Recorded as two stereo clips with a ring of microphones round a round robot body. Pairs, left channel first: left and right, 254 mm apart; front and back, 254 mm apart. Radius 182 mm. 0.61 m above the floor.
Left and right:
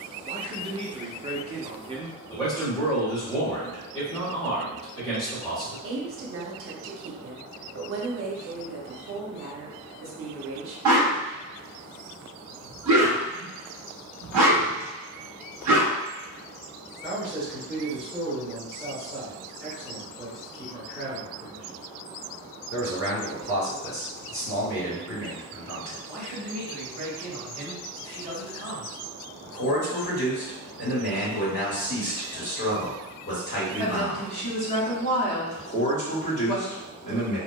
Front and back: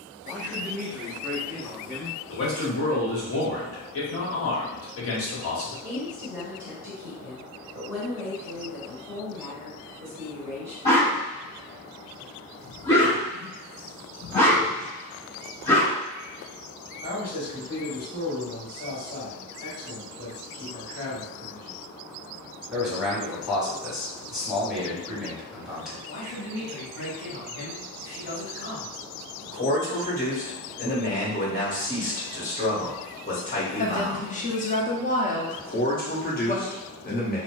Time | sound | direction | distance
0.2 | a man speaking | 110° right | 0.5 m
2.3 | a man speaking | 10° left | 1.1 m
5.8 | a woman speaking | 100° right | 0.8 m
10.8 | a whoosh | 75° right | 0.6 m
17.0 | a man speaking | 45° right | 1.4 m
22.7 | a man speaking | 95° left | 2.0 m
26.1 | a man speaking | 25° right | 1.1 m
29.4 | a man speaking | 55° left | 2.0 m
33.8 | a woman speaking | 45° left | 0.9 m
35.5 | a man speaking | 40° left | 1.2 m